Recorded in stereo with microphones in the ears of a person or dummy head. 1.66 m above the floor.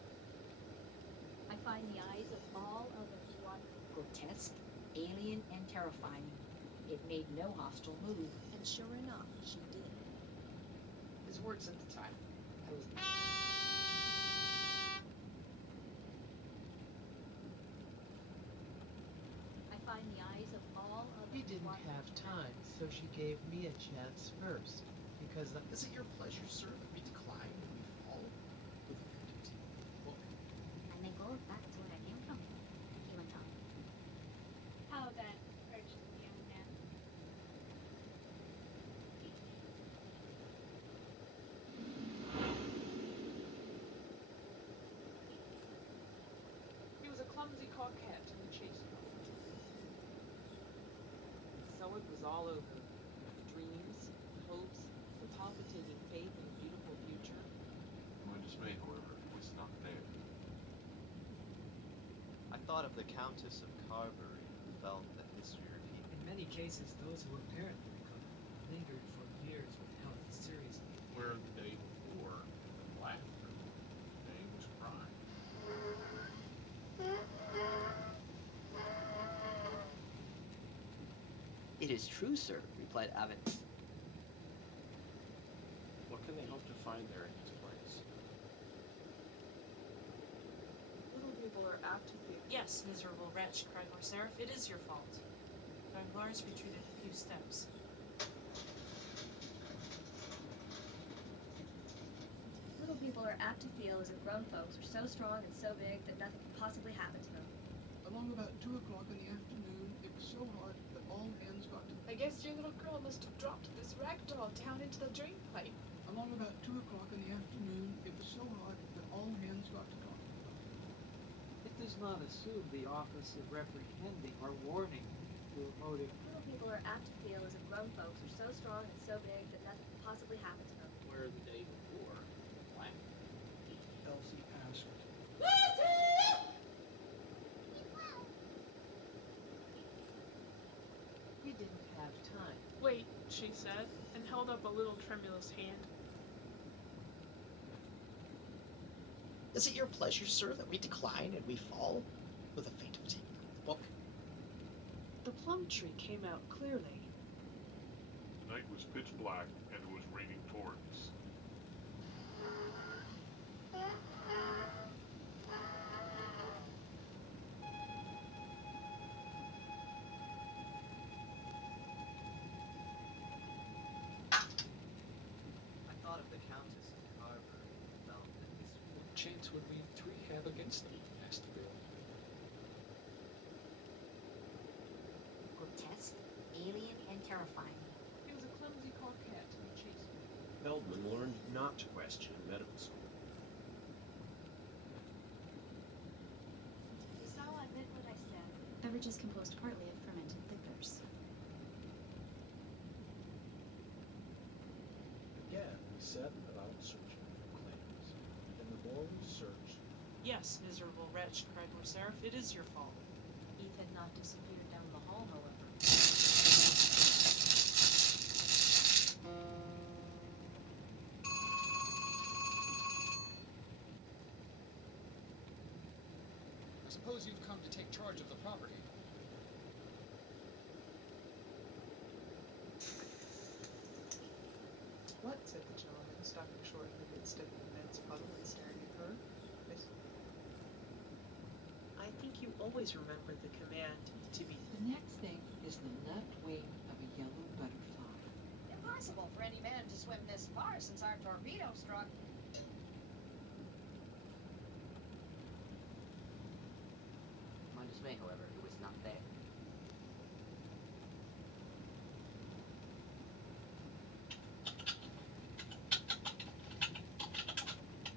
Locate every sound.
1.5 s a woman speaking: 65° right (ahead or behind), 0.5 m; by 3.8 s 5° left (ahead or behind), 1.2 m
3.9 s a woman speaking: 45° left (ahead or behind), 1.1 m
8.5 s a woman speaking: 25° right (ahead or behind), 0.6 m
11.2 s a man speaking: centre (ahead or behind), 0.9 m
12.9 s a trumpet: 10° left (ahead or behind), 0.8 m
19.7 s a woman speaking: 65° left (ahead or behind), 1.4 m
21.3 s a woman speaking: 50° right (ahead or behind), 0.9 m
25.7 s a man speaking: 70° left (ahead or behind), 0.8 m
30.9 s a woman speaking: 50° left (ahead or behind), 0.9 m
34.9 s a woman speaking: 35° left (ahead or behind), 1.5 m
41.7 s a whoosh: 30° right (ahead or behind), 0.5 m
47.0 s a woman speaking: 15° left (ahead or behind), 1.3 m
51.5 s a woman speaking: 35° right (ahead or behind), 0.5 m
58.2 s a man speaking: 45° left (ahead or behind), 1.7 m
62.5 s a man speaking: 30° left (ahead or behind), 0.7 m
66.1 s a man speaking: 55° left (ahead or behind), 1.8 m
71.1 s a man speaking: 50° left (ahead or behind), 1.8 m
75.3 s a squeak: 45° left (ahead or behind), 1.0 m
81.8 s a man speaking: 55° left (ahead or behind), 0.5 m
83.5 s a snare drum: 10° right (ahead or behind), 0.7 m
86.1 s a man speaking: 15° left (ahead or behind), 0.9 m
91.1 s a woman speaking: 75° left (ahead or behind), 1.2 m
92.5 s a woman speaking: 50° left (ahead or behind), 1.7 m
98.2 s keys jangling: 60° left (ahead or behind), 1.2 m
102.8 s a woman speaking: 50° left (ahead or behind), 1.0 m
108.0 s a man speaking: 20° right (ahead or behind), 1.1 m
112.1 s a woman speaking: centre (ahead or behind), 1.2 m
116.1 s a man speaking: 50° left (ahead or behind), 1.9 m
121.6 s a man speaking: 20° left (ahead or behind), 1.2 m
126.2 s a woman speaking: 75° left (ahead or behind), 1.0 m
131.1 s a man speaking: 40° left (ahead or behind), 0.7 m
134.0 s a man speaking: 65° left (ahead or behind), 1.0 m
135.4 s a scream: 60° left (ahead or behind), 1.5 m
137.7 s a child speaking: 5° left (ahead or behind), 1.2 m
141.4 s a woman speaking: 35° left (ahead or behind), 0.8 m
142.8 s a woman speaking: 70° left (ahead or behind), 0.6 m
149.5 s a man speaking: 40° left (ahead or behind), 0.7 m
155.2 s a woman speaking: 35° right (ahead or behind), 0.5 m
158.4 s a man speaking: 15° left (ahead or behind), 0.6 m
162.0 s a squeak: 45° left (ahead or behind), 1.5 m
167.6 s a violin: 45° left (ahead or behind), 2 m
174.3 s breaking glass: 45° left (ahead or behind), 1.6 m
175.9 s a man speaking: 75° left (ahead or behind), 1.2 m
178.9 s a man speaking: 60° left (ahead or behind), 1.1 m
185.6 s a woman speaking: 55° left (ahead or behind), 1.7 m
188.3 s a woman speaking: 50° left (ahead or behind), 1.9 m
190.6 s a man speaking: 40° right (ahead or behind), 0.5 m
197.2 s a woman speaking: 70° left (ahead or behind), 1.1 m
198.8 s a woman speaking: 55° right (ahead or behind), 0.5 m
205.3 s a man speaking: 20° left (ahead or behind), 0.5 m
210.2 s a woman speaking: 40° right (ahead or behind), 0.5 m
213.6 s a woman speaking: 80° left, 1.2 m
215.8 s crumpling: 50° right (ahead or behind), 0.8 m
219.2 s a guitar: 5° right (ahead or behind), 2 m
221.2 s a phone ringing: 45° left (ahead or behind), 1.4 m
226.8 s a man speaking: 25° left (ahead or behind), 0.6 m
232.8 s frying: 45° left (ahead or behind), 2 m
235.2 s a woman speaking: 10° right (ahead or behind), 0.9 m
242.0 s a woman speaking: 85° left, 1.0 m
244.7 s a woman speaking: 25° right (ahead or behind), 1.0 m
248.7 s a woman speaking: 55° right (ahead or behind), 0.8 m
252.5 s a cowbell: 65° left (ahead or behind), 0.9 m
257.7 s a man speaking: centre (ahead or behind), 0.7 m
264.3 s typing on a keyboard: 10° left (ahead or behind), 1.6 m